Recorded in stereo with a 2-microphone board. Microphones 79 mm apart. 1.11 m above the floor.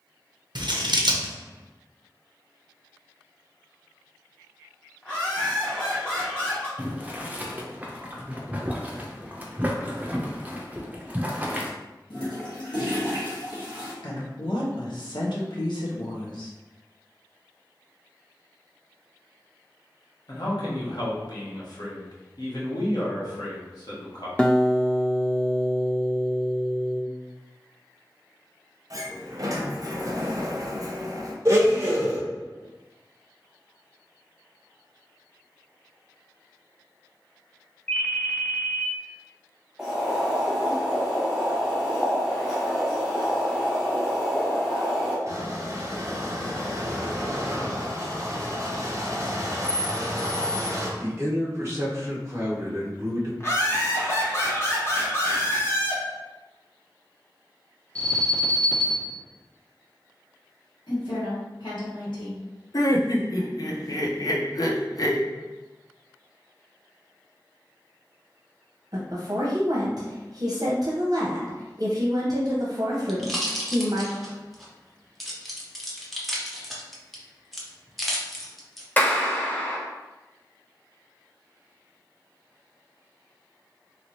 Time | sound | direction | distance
0.6 | scissors | 70° right (ahead or behind) | 0.6 m
5.0 | laughter | 20° left (ahead or behind) | 0.8 m
6.8 | boiling | 20° right (ahead or behind) | 0.5 m
12.1 | a toilet flushing | 80° left | 1.2 m
14.0 | a woman speaking | 75° left (ahead or behind) | 1.0 m
20.3 | a man speaking | 60° left (ahead or behind) | 1.2 m
24.4 | a guitar | 15° left (ahead or behind) | 0.6 m
28.9 | a sliding door | 45° right (ahead or behind) | 0.6 m
31.4 | a blender | 40° right (ahead or behind) | 1.1 m
37.9 | a ringtone | 15° left (ahead or behind) | 0.7 m
39.8 | boiling | 5° right (ahead or behind) | 1.4 m
45.3 | a squeak | 45° right (ahead or behind) | 0.8 m
51.0 | a man speaking | 35° right (ahead or behind) | 1.1 m
53.4 | laughter | 35° left (ahead or behind) | 1.1 m
58.0 | an alarm | 15° left (ahead or behind) | 1.7 m
60.9 | a woman speaking | 85° left | 1.8 m
62.7 | laughter | 50° left (ahead or behind) | 0.7 m
68.9 | a woman speaking | 50° right (ahead or behind) | 0.8 m
73.1 | a pop | centre (ahead or behind) | 0.7 m
79.0 | a clap | 25° left (ahead or behind) | 0.7 m